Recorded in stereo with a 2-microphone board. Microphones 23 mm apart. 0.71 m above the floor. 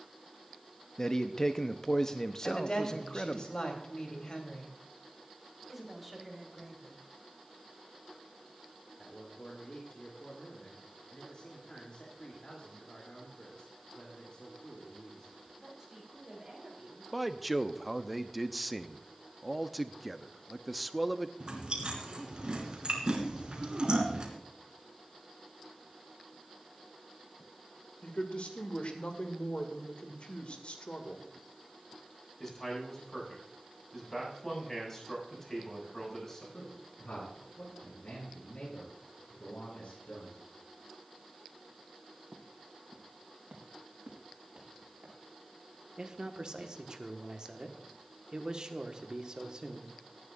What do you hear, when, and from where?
1.0 s a man speaking: 25° left (ahead or behind), 0.6 m
2.4 s a woman speaking: 40° left (ahead or behind), 3 m
5.7 s a woman speaking: 5° right (ahead or behind), 4 m
9.0 s a man speaking: 45° left (ahead or behind), 2.5 m
15.6 s a woman speaking: 20° right (ahead or behind), 7.5 m
17.1 s a man speaking: centre (ahead or behind), 0.7 m
21.4 s chewing: 45° right (ahead or behind), 3 m
28.0 s a woman speaking: 65° left (ahead or behind), 2 m
32.4 s a man speaking: 20° left (ahead or behind), 7.5 m
36.5 s a man speaking: 65° left (ahead or behind), 7.5 m
42.3 s footsteps: 80° right, 3.5 m; by 46.7 s 60° right (ahead or behind), 8 m
46.0 s a man speaking: 35° right (ahead or behind), 1.4 m